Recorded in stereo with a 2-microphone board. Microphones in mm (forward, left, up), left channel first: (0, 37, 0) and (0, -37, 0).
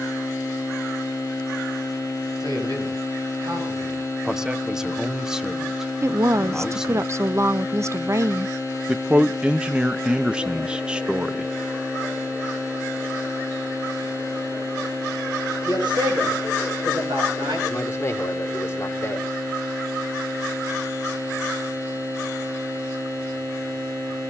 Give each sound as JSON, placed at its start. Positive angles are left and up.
{"t": 2.4, "sound": "a man speaking", "side_deg": -70, "distance_m": 9.5}
{"t": 4.2, "sound": "a man speaking", "side_deg": -10, "distance_m": 1.3}
{"t": 6.0, "sound": "a woman speaking", "side_deg": -40, "distance_m": 0.6}
{"t": 8.9, "sound": "a man speaking", "side_deg": -10, "distance_m": 0.8}
{"t": 15.7, "sound": "a man speaking", "side_deg": -70, "distance_m": 9.0}
{"t": 17.7, "sound": "a man speaking", "side_deg": 35, "distance_m": 4.0}